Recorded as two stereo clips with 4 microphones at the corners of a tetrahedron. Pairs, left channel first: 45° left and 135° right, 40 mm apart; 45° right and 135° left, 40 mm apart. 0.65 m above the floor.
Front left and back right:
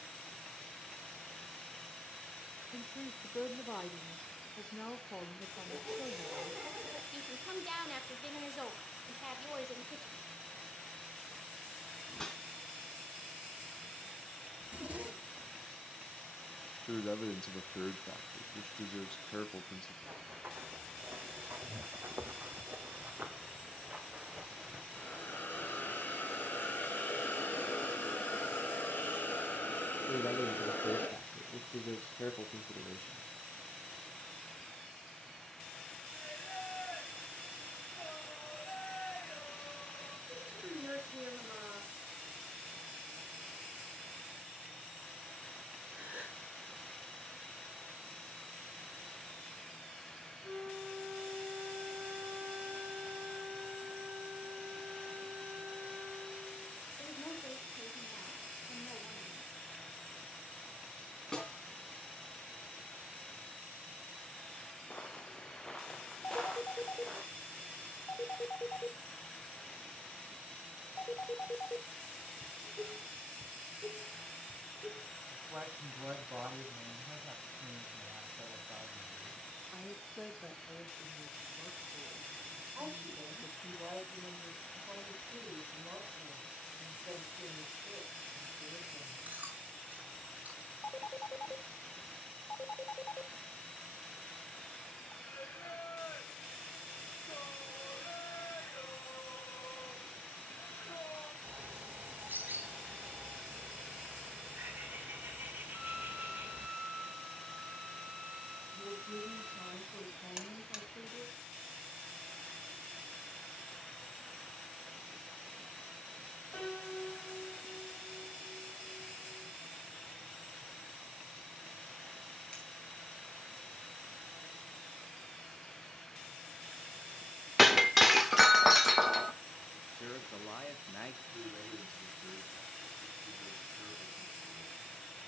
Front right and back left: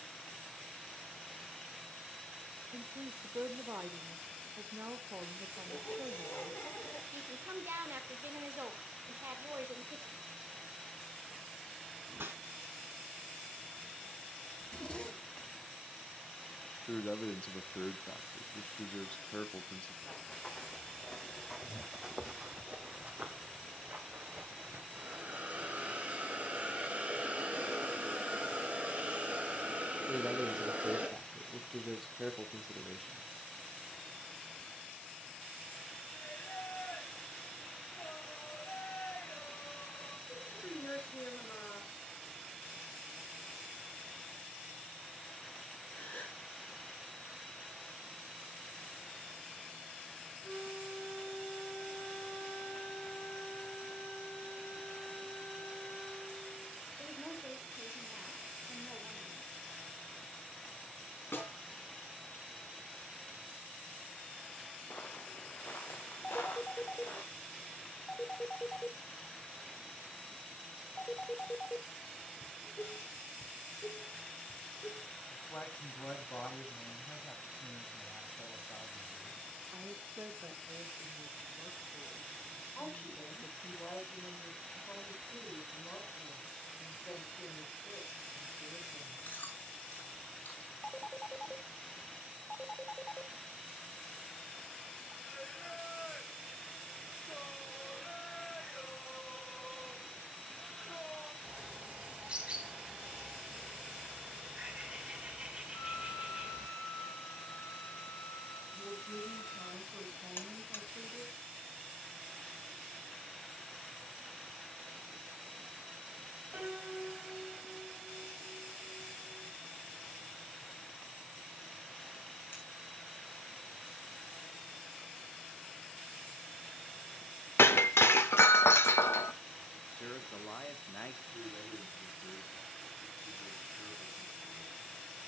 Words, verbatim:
In truth, the burden of idleness has now fallen upon the children. You can come down after dinner is over and have yours in the kitchen. There is evidence of a third factor, which deserves careful consideration. There is evidence of a third factor, which deserves careful consideration. Nurse me on the mouth. There's no great occasion now, and no woman. The flesh and blood body of man has not changed in the last several thousand years. I have said that answer is remarkable. How she was that she arrived in the Holy City of Jerusalem in seventeen oh six in Jerusalem. Was giving time for atonement, I pleaded. Sheriff Elias Nagy. There is evidence of a third factor, which deserves careful consideration.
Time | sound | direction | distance
2.7 | a woman speaking | 115° left | 1.7 m
5.6 | a squeak | 50° right | 1.9 m
7.1 | a woman speaking | 130° left | 2 m
12.1 | a whoosh | 120° left | 1.4 m
14.6 | a zipper | 100° right | 1.3 m
16.9 | a man speaking | 10° right | 0.9 m
20.0 | running footsteps | 105° right | 2 m
24.9 | a hiss | 80° left | 2 m
30.1 | a man speaking | 50° left | 1.2 m
36.1 | singing | 15° right | 2 m
40.3 | a woman speaking | 75° right | 7.5 m
45.9 | a gasp | 85° right | 5 m
50.4 | a flute | 35° right | 8 m
57.0 | a woman speaking | 55° left | 2.5 m
61.3 | a snare drum | 25° right | 3 m
64.9 | footsteps | straight ahead | 1.8 m
66.2 | a phone ringing | 25° left | 1.1 m
72.4 | dishes clattering | 20° right | 4 m
75.3 | a man speaking | 80° right | 3 m
79.7 | a woman speaking | 140° left | 1.7 m
82.8 | a woman speaking | 90° right | 5 m
89.2 | chewing | 85° right | 7 m
90.8 | a phone ringing | 30° left | 0.8 m
95.2 | singing | 35° left | 0.9 m
101.4 | a bird | 165° right | 2 m
105.7 | a violin | 60° right | 2.5 m
108.7 | a woman speaking | 65° left | 3 m
110.4 | a buzzer | 65° right | 1.5 m
116.5 | a piano | 90° left | 3.5 m
122.5 | scissors | 20° right | 5 m
127.6 | breaking glass | 50° right | 0.8 m
129.9 | a man speaking | 10° right | 1.2 m
131.3 | a man speaking | 35° right | 8 m